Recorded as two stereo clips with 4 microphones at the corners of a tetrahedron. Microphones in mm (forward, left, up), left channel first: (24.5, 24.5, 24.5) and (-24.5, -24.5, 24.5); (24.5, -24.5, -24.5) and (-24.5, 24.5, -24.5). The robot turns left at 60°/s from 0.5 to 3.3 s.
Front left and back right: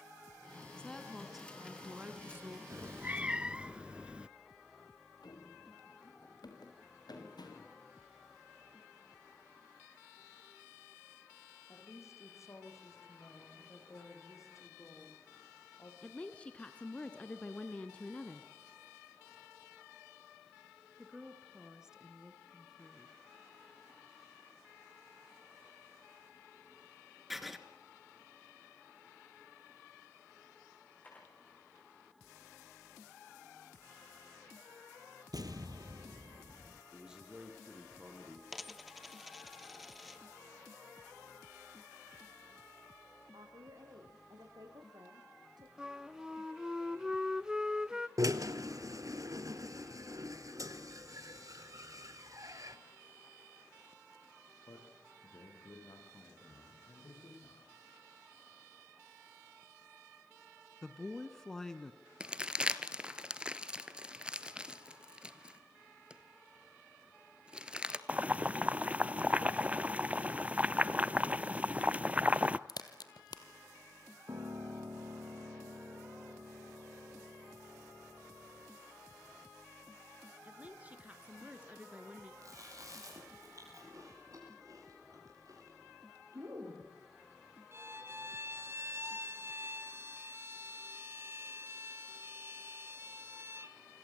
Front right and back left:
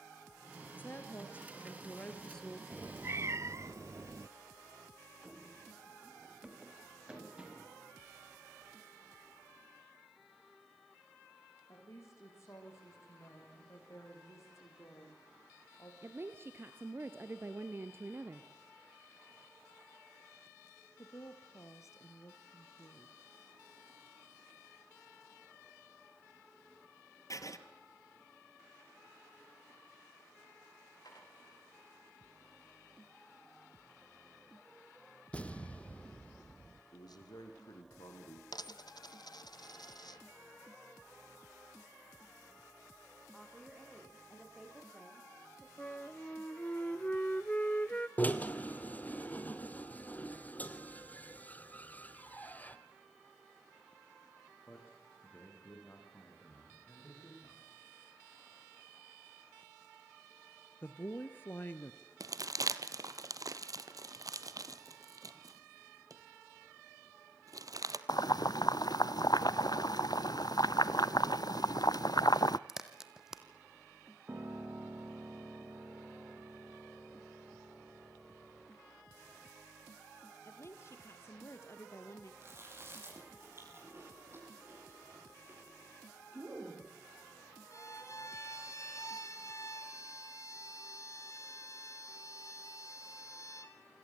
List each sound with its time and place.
0.8 s a woman speaking: 20° right, 1.8 m; by 2.6 s 130° right, 1.8 m
2.7 s a cat meowing: 170° right, 0.6 m; by 4.3 s 155° left, 0.6 m
5.2 s running footsteps: 55° left, 3 m; by 7.8 s 60° left, 7 m
11.7 s a woman speaking: straight ahead, 7 m
16.0 s a woman speaking: 110° left, 1.4 m
21.0 s a woman speaking: 60° right, 1.8 m
27.3 s writing: 50° right, 1.9 m
31.0 s dishes clattering: 20° right, 7.5 m
35.3 s an explosion: 115° right, 0.7 m
36.9 s a man speaking: 55° right, 4 m
38.5 s a dropped coin: 45° right, 0.8 m
43.3 s a woman speaking: 135° right, 6.5 m
45.8 s a flute: 75° right, 0.5 m
48.2 s a drill: 110° right, 1.3 m
54.7 s a man speaking: 15° left, 9.5 m
60.8 s a man speaking: 35° right, 1.3 m
62.2 s crumpling: 150° left, 1.1 m
68.1 s boiling: 65° right, 0.5 m
72.7 s a crack: 55° left, 2 m
74.3 s a piano: 165° right, 6.5 m
80.4 s a woman speaking: 75° right, 1.8 m
82.4 s chewing: 170° right, 9 m
87.7 s a violin: 85° right, 1.5 m